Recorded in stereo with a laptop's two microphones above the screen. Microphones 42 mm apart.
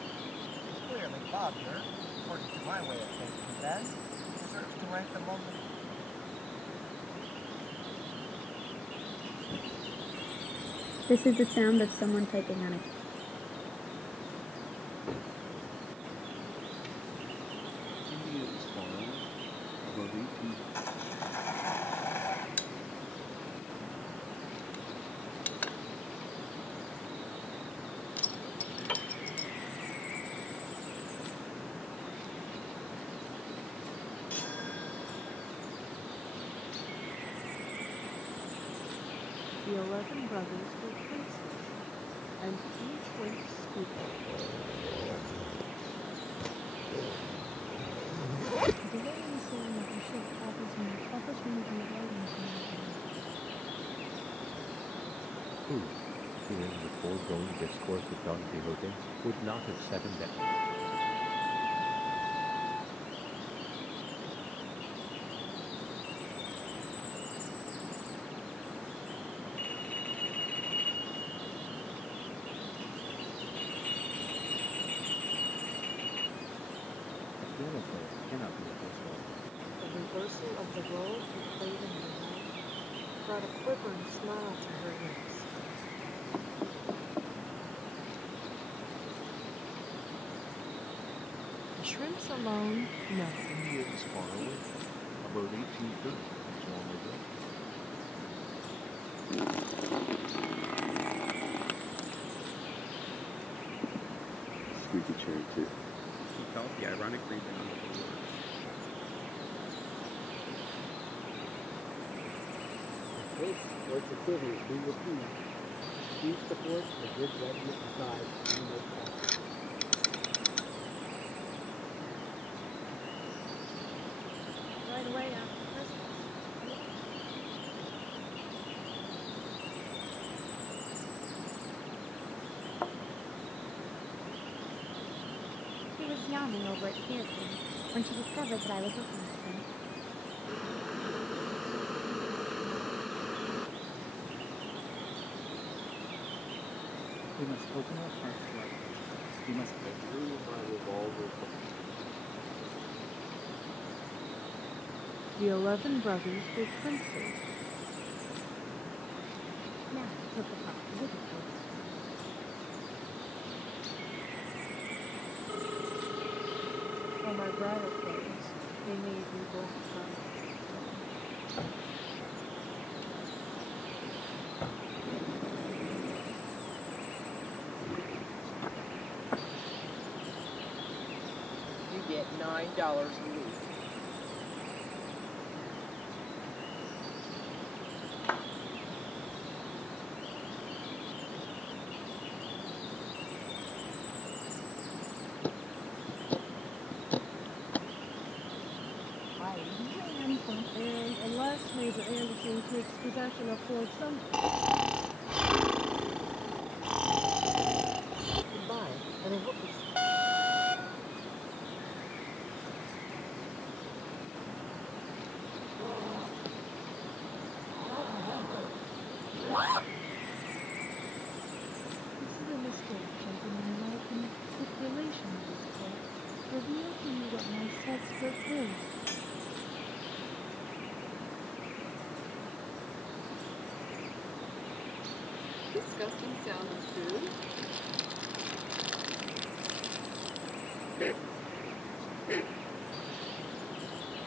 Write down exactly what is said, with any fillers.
is clearly Wagner, according to my way of thinking, then, deserves to rank among the... This is the sound of someone typing on it. Indians farm about eighteen. The eleven brothers were princes, and each went scooping. The way you say like you should offers me offers me the ability to navigate. Who, hearing the foregoing discourse of Don Quixote, would not have set him down? A piano player cannot be a baseball player. The reversal of the role he played in her home brought a quivering smile to her lips. The shrimps alone? No. Indians far away. About eighteen thirty was long ago. Squeaky chair, too. He felt the ironic rebound of her words. If this or its equivalent be repeated, please support the good judgment advised in the notes document. Right away after Christmas. He was yawning over it fiercely when she discovered that I was looking at him. We must open our hearts to our patient. We must... I drew my revolver from... The eleven brothers were princes. Now, for Papa, with your permission. On our brighter clothes, they may be black garments of flame. You get nine dollars a week. I ran from and unless Major Anderson takes possession of Fort Sumter. Goodbye, and I hope to see. This is a mistake, gentlemen, and I can, with relation to this point, reveal to you what my sex prefers. Disgusting sound of food.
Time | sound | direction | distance
0.9 | a man speaking | 75° right (ahead or behind) | ?
9.5 | typing on a keyboard | 60° left (ahead or behind) | ?
15.1 | a cupboard door | 10° right (ahead or behind) | ?
18.1 | a man speaking | 25° left (ahead or behind) | ?
20.8 | sawing | 85° left | ?
22.6 | a pop | 50° left (ahead or behind) | ?
28.9 | a piano | 40° left (ahead or behind) | ?
34.3 | a chime | 45° left (ahead or behind) | ?
39.6 | a woman speaking | 20° left (ahead or behind) | ?
44.0 | a zipper | 20° left (ahead or behind) | ?
48.8 | a woman speaking | 20° right (ahead or behind) | ?
55.7 | a man speaking | 60° right (ahead or behind) | ?
60.4 | a flute | 30° left (ahead or behind) | ?
69.6 | a bell | 30° left (ahead or behind) | ?
77.4 | a man speaking | 50° left (ahead or behind) | ?
79.8 | a woman speaking | 70° right (ahead or behind) | ?
86.3 | knocking | 20° right (ahead or behind) | ?
91.8 | a woman speaking | 30° right (ahead or behind) | ?
93.5 | a man speaking | 30° left (ahead or behind) | ?
99.3 | a splash | 45° left (ahead or behind) | ?
103.8 | a squeak | 55° left (ahead or behind) | ?
106.4 | a man speaking | 70° left (ahead or behind) | ?
113.2 | a man speaking | 55° left (ahead or behind) | ?
118.5 | tapping | 30° left (ahead or behind) | ?
124.8 | a woman speaking | 65° right (ahead or behind) | ?
132.8 | a thud | 40° left (ahead or behind) | ?
136.0 | a woman speaking | 40° right (ahead or behind) | ?
140.5 | boiling | 5° right (ahead or behind) | ?
147.4 | a man speaking | 55° left (ahead or behind) | ?
149.8 | a man speaking | 5° right (ahead or behind) | ?
155.4 | a woman speaking | 35° right (ahead or behind) | ?
159.9 | a woman speaking | 55° right (ahead or behind) | ?
165.5 | a ringtone | 65° right (ahead or behind) | ?
167.2 | a woman speaking | 5° left (ahead or behind) | ?
171.6 | a cupboard door | 80° left | ?
174.9 | tape being pulled | 25° left (ahead or behind) | ?
177.8 | footsteps | 55° left (ahead or behind) | ?
181.9 | a woman speaking | 25° right (ahead or behind) | ?
188.2 | a clap | 50° left (ahead or behind) | ?
195.4 | ticking | 40° left (ahead or behind) | ?
199.4 | a woman speaking | 5° left (ahead or behind) | ?
200.7 | a woman speaking | 55° left (ahead or behind) | ?
204.3 | snoring | 20° right (ahead or behind) | ?
208.5 | a man speaking | 75° right (ahead or behind) | ?
210.0 | an alarm | 45° right (ahead or behind) | ?
215.8 | a zipper | 55° right (ahead or behind) | ?
222.2 | a woman speaking | 40° right (ahead or behind) | ?
229.1 | cutlery clinking | 70° left (ahead or behind) | ?
235.7 | crumpling | 35° right (ahead or behind) | ?
241.0 | a dog barking | 40° left (ahead or behind) | ?